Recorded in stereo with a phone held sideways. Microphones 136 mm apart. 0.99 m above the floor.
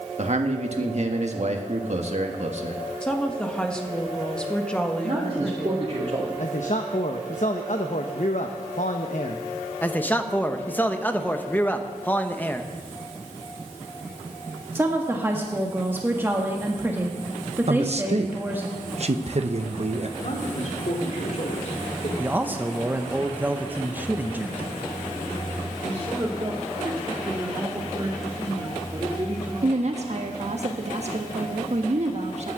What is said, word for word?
The harmony between him and his wife grew closer and closer. Some of the high school girls were jolly. Not as they shot forward, he saw the other horse rear up, paw in the air. As they shot forward, he saw the other horse rear up, paw in the air. Some of the high school girls were jolly and pretty, but they stayed indoors. She pityingly He also wore an old velveteen shooting jacket. In the next higher class at the Gaston or Unival,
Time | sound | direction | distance
0.2 | a man speaking | 55° right (ahead or behind) | 1.5 m
3.0 | a woman speaking | 5° left (ahead or behind) | 1.5 m
5.0 | a man speaking | 40° right (ahead or behind) | 2 m
6.4 | a man speaking | 65° left (ahead or behind) | 0.8 m
9.8 | a man speaking | 10° left (ahead or behind) | 0.9 m
14.8 | a woman speaking | 15° right (ahead or behind) | 1.5 m
17.7 | a man speaking | 50° right (ahead or behind) | 0.8 m
20.2 | a man speaking | 55° left (ahead or behind) | 3.5 m
22.2 | a man speaking | 10° right (ahead or behind) | 1.0 m
25.8 | a man speaking | 30° right (ahead or behind) | 1.8 m
29.6 | a woman speaking | 55° right (ahead or behind) | 1.3 m